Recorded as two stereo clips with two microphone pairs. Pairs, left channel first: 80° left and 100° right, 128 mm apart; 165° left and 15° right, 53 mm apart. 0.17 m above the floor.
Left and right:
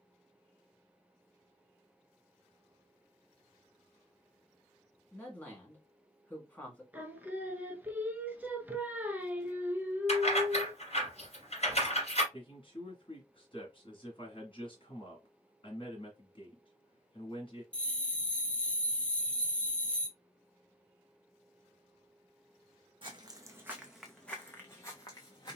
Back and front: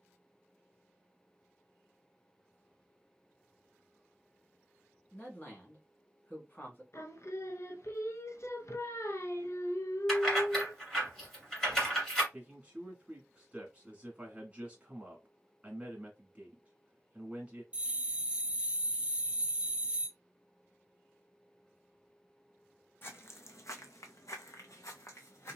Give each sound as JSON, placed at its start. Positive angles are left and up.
{"t": 5.1, "sound": "a man speaking", "azimuth_deg": 145, "distance_m": 1.6}
{"t": 6.9, "sound": "singing", "azimuth_deg": 180, "distance_m": 0.6}
{"t": 10.1, "sound": "keys jangling", "azimuth_deg": 85, "distance_m": 1.9}
{"t": 12.3, "sound": "a man speaking", "azimuth_deg": 50, "distance_m": 1.9}
{"t": 17.7, "sound": "a bell", "azimuth_deg": 15, "distance_m": 0.6}
{"t": 23.0, "sound": "footsteps", "azimuth_deg": -150, "distance_m": 0.7}